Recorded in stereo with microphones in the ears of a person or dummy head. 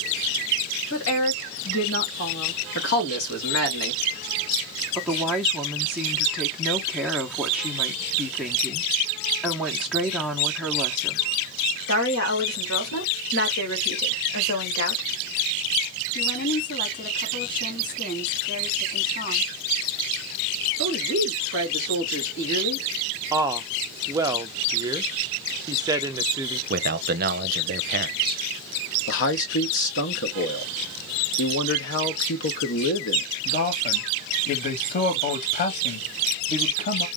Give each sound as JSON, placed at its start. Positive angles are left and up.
{"t": 0.9, "sound": "a woman speaking", "side_deg": 85, "distance_m": 2.0}
{"t": 2.8, "sound": "a man speaking", "side_deg": 75, "distance_m": 1.9}
{"t": 5.0, "sound": "a woman speaking", "side_deg": 0, "distance_m": 0.8}
{"t": 11.9, "sound": "a woman speaking", "side_deg": 75, "distance_m": 1.6}
{"t": 16.1, "sound": "a woman speaking", "side_deg": 50, "distance_m": 3.0}
{"t": 20.8, "sound": "a woman speaking", "side_deg": 70, "distance_m": 1.8}
{"t": 23.3, "sound": "a woman speaking", "side_deg": -20, "distance_m": 0.5}
{"t": 26.7, "sound": "a man speaking", "side_deg": -50, "distance_m": 0.5}
{"t": 29.1, "sound": "a man speaking", "side_deg": 75, "distance_m": 0.9}
{"t": 33.5, "sound": "a man speaking", "side_deg": 50, "distance_m": 1.3}